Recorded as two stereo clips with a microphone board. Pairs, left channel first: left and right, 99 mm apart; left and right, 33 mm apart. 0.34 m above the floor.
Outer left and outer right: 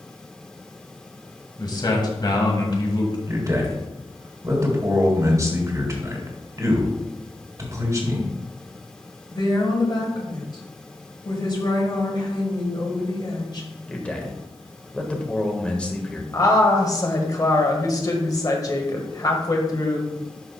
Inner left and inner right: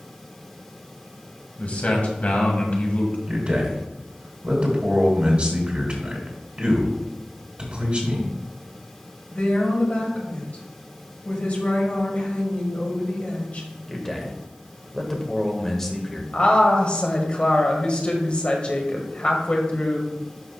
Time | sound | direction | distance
1.6 | a man speaking | 45° left (ahead or behind) | 1.8 m
3.3 | a man speaking | 35° right (ahead or behind) | 2 m
9.3 | a woman speaking | 45° left (ahead or behind) | 2.0 m
13.9 | a man speaking | 10° left (ahead or behind) | 1.4 m
16.3 | a woman speaking | 35° left (ahead or behind) | 1.6 m